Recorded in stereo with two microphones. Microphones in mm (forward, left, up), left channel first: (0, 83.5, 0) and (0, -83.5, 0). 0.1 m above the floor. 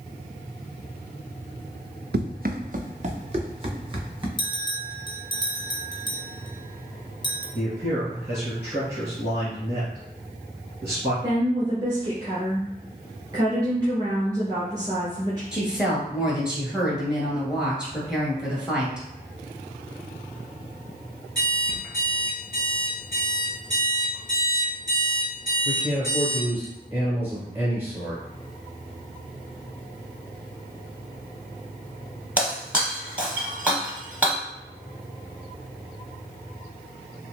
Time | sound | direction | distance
2.1 | running footsteps | 80° right | 0.5 m
4.4 | a bell | 30° left (ahead or behind) | 0.8 m
7.5 | a man speaking | 20° right (ahead or behind) | 1.9 m
11.2 | a woman speaking | 20° right (ahead or behind) | 1.7 m
15.5 | a woman speaking | 5° right (ahead or behind) | 1.3 m
21.4 | an alarm clock | 75° right (ahead or behind) | 1.9 m
25.6 | a man speaking | 10° right (ahead or behind) | 1.7 m
32.4 | breaking glass | 10° right (ahead or behind) | 1.3 m